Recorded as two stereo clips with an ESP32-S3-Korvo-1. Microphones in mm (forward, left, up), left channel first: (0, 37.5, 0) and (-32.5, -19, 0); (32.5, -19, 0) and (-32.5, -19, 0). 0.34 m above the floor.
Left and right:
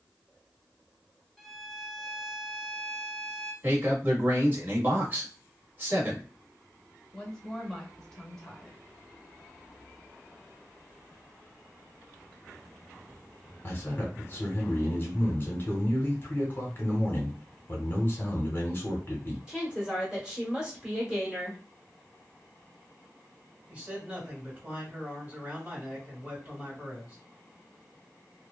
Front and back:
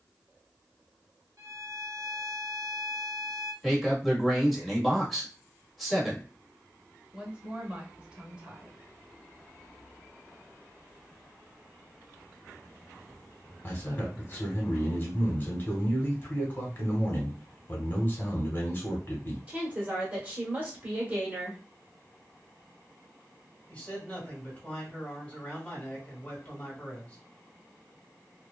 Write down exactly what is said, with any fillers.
Take up the grains in a box. seven. Once more, my is tongue-tied. I sat up with Sir Henry in his rooms until nearly three o'clock in the morning, but no sound of any sort did reach. Chances are that she must be a gainer. He said nothing but twined her arms around my neck and wept on my breast.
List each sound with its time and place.
1.4 s a violin: 145° left, 0.6 m
3.6 s a man speaking: 90° right, 1.2 m
7.1 s a woman speaking: 130° left, 0.9 m
13.6 s a man speaking: 30° left, 1.1 m
19.5 s a woman speaking: 175° left, 1.2 m
23.7 s a man speaking: 60° right, 1.6 m